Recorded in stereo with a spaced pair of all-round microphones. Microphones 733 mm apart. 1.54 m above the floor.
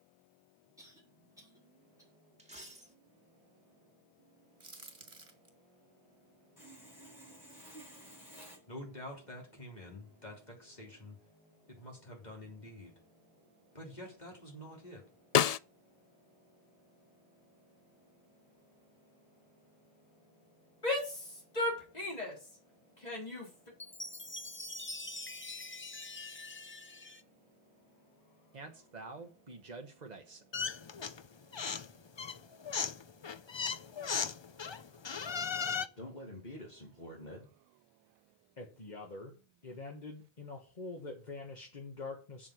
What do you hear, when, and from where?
0.8 s a cough: 5° right (ahead or behind), 4.5 m
2.4 s a dropped coin: 10° right (ahead or behind), 1.5 m
4.6 s a crack: 50° right (ahead or behind), 1.6 m
6.6 s sawing: 60° left (ahead or behind), 4 m
8.7 s a man speaking: 75° left (ahead or behind), 3.5 m
15.3 s a snare drum: 60° left (ahead or behind), 0.5 m
20.8 s a shout: 65° left (ahead or behind), 4 m
23.8 s a chime: 15° left (ahead or behind), 0.6 m
28.5 s a man speaking: 70° right (ahead or behind), 1.3 m
30.5 s a squeak: 40° left (ahead or behind), 0.5 m
36.0 s a man speaking: 85° left, 3 m
38.6 s a man speaking: 75° left (ahead or behind), 1.7 m